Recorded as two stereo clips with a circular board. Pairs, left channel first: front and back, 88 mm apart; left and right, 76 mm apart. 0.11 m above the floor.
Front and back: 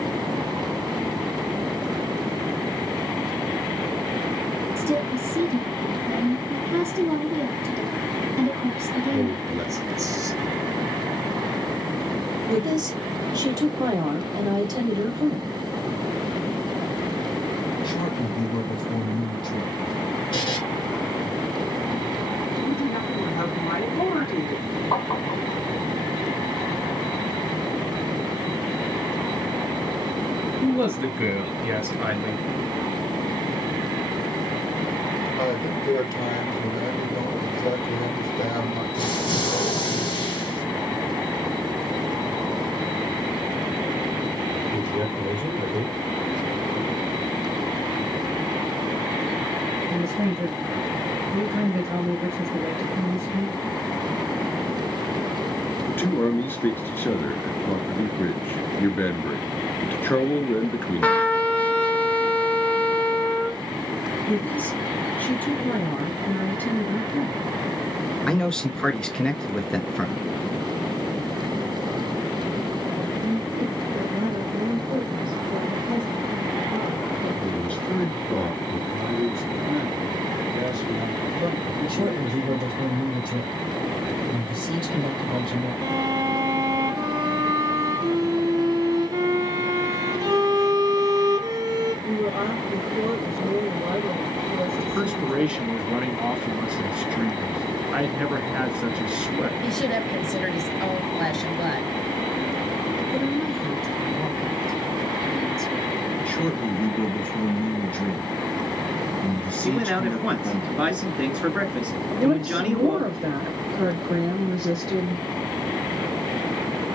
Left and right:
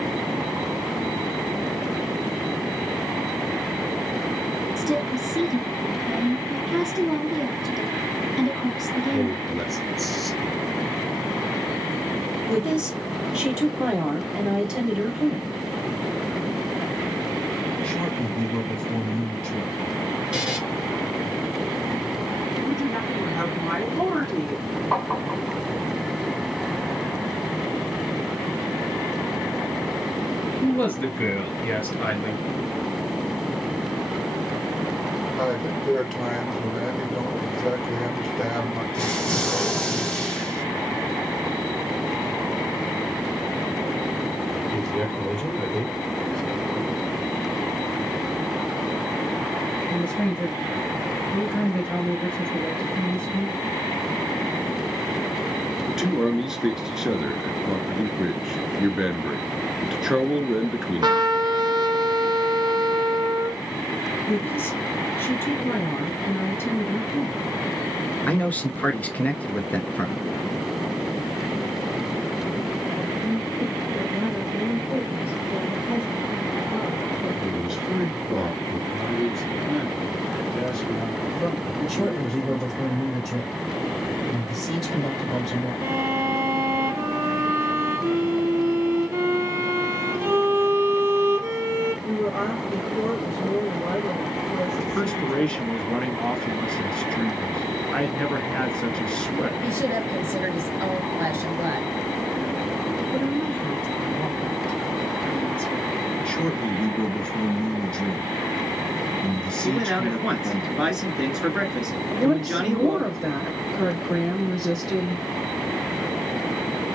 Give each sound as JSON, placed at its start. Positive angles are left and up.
{"t": 4.8, "sound": "a woman speaking", "azimuth_deg": 180, "distance_m": 1.4}
{"t": 9.1, "sound": "a man speaking", "azimuth_deg": 175, "distance_m": 1.4}
{"t": 12.5, "sound": "a woman speaking", "azimuth_deg": -170, "distance_m": 2.0}
{"t": 17.8, "sound": "a man speaking", "azimuth_deg": 15, "distance_m": 2.5}
{"t": 20.3, "sound": "a buzzer", "azimuth_deg": -10, "distance_m": 3.0}
{"t": 22.6, "sound": "a woman speaking", "azimuth_deg": 10, "distance_m": 2.0}
{"t": 24.9, "sound": "tapping", "azimuth_deg": 10, "distance_m": 3.0}
{"t": 30.6, "sound": "a man speaking", "azimuth_deg": 140, "distance_m": 1.7}
{"t": 35.4, "sound": "a man speaking", "azimuth_deg": 0, "distance_m": 2.5}
{"t": 38.9, "sound": "an explosion", "azimuth_deg": 10, "distance_m": 2.5}
{"t": 44.5, "sound": "a man speaking", "azimuth_deg": 170, "distance_m": 3.0}
{"t": 49.9, "sound": "a woman speaking", "azimuth_deg": 150, "distance_m": 1.7}
{"t": 55.9, "sound": "a man speaking", "azimuth_deg": -20, "distance_m": 1.1}
{"t": 61.0, "sound": "a trumpet", "azimuth_deg": -75, "distance_m": 0.7}
{"t": 64.3, "sound": "a woman speaking", "azimuth_deg": 55, "distance_m": 1.5}
{"t": 68.3, "sound": "a man speaking", "azimuth_deg": 65, "distance_m": 1.1}
{"t": 73.0, "sound": "a woman speaking", "azimuth_deg": -160, "distance_m": 3.0}
{"t": 77.4, "sound": "a man speaking", "azimuth_deg": -30, "distance_m": 1.4}
{"t": 78.9, "sound": "a man speaking", "azimuth_deg": 170, "distance_m": 2.0}
{"t": 81.9, "sound": "a man speaking", "azimuth_deg": 180, "distance_m": 2.5}
{"t": 85.8, "sound": "a violin", "azimuth_deg": -140, "distance_m": 0.8}
{"t": 92.0, "sound": "a woman speaking", "azimuth_deg": 155, "distance_m": 1.5}
{"t": 94.8, "sound": "a man speaking", "azimuth_deg": 135, "distance_m": 1.1}
{"t": 99.6, "sound": "a woman speaking", "azimuth_deg": -80, "distance_m": 1.3}
{"t": 103.1, "sound": "a woman speaking", "azimuth_deg": 75, "distance_m": 1.5}
{"t": 106.2, "sound": "a man speaking", "azimuth_deg": 35, "distance_m": 1.1}
{"t": 109.6, "sound": "a man speaking", "azimuth_deg": -150, "distance_m": 1.2}
{"t": 112.1, "sound": "a woman speaking", "azimuth_deg": 175, "distance_m": 2.0}